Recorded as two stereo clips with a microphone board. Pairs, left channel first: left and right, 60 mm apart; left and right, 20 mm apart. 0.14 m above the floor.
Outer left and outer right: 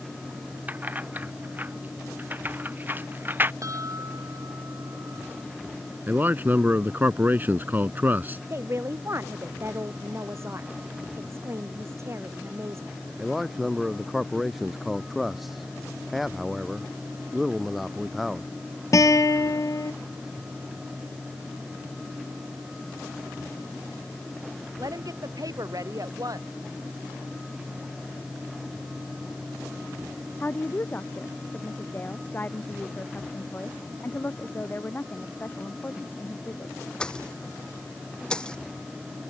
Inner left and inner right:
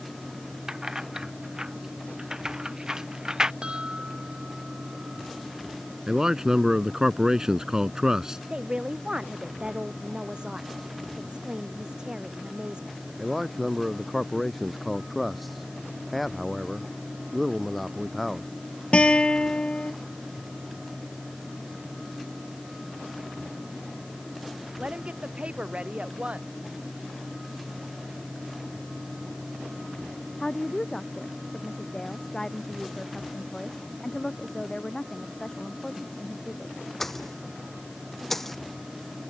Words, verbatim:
A large number of the corporations called trusts. They really wanted it, that old Noah's Ark, exclaimed Miss Terry in amazement. A large number of the corporations called trusts have, however, little monopoly power. Let him get the paper ready at once. How do you do, Doctor? Said Missus Dale, striving to use her accustomed voice, and to look as though there were nothing of special importance in his visit.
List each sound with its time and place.
0.7 s keys jangling: 25° right (ahead or behind); by 3.5 s 35° right (ahead or behind)
3.6 s a chime: 60° right (ahead or behind)
6.1 s a man speaking: 35° right (ahead or behind)
8.5 s a woman speaking: 45° right (ahead or behind)
13.2 s a man speaking: centre (ahead or behind)
18.9 s a guitar: 70° left (ahead or behind)
24.8 s a woman speaking: 75° right (ahead or behind)
30.4 s a woman speaking: 30° left (ahead or behind)
37.0 s a pop: 15° left (ahead or behind)